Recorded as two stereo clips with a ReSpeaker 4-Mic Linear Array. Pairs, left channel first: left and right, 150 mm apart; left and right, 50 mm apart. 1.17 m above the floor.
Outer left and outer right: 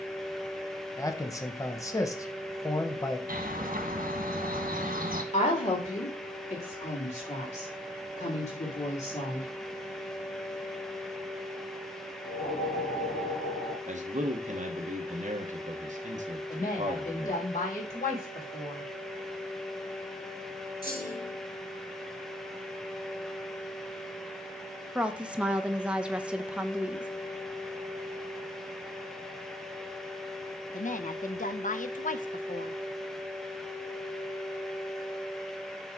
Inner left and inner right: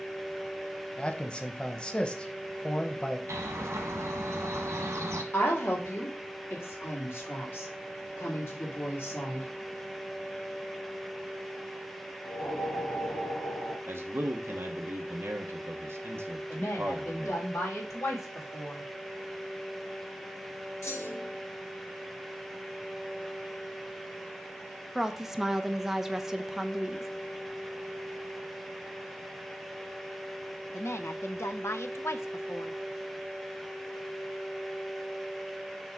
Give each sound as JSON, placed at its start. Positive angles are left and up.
{"t": 1.0, "sound": "a man speaking", "side_deg": 20, "distance_m": 1.0}
{"t": 3.3, "sound": "a bird", "side_deg": -75, "distance_m": 1.4}
{"t": 5.3, "sound": "a woman speaking", "side_deg": 50, "distance_m": 2.0}
{"t": 12.2, "sound": "a whoosh", "side_deg": 60, "distance_m": 3.0}
{"t": 13.9, "sound": "a man speaking", "side_deg": -55, "distance_m": 1.0}
{"t": 16.5, "sound": "a woman speaking", "side_deg": 85, "distance_m": 3.5}
{"t": 20.8, "sound": "a clunk", "side_deg": 85, "distance_m": 4.0}
{"t": 24.9, "sound": "a woman speaking", "side_deg": -5, "distance_m": 0.7}
{"t": 30.7, "sound": "a woman speaking", "side_deg": 60, "distance_m": 0.6}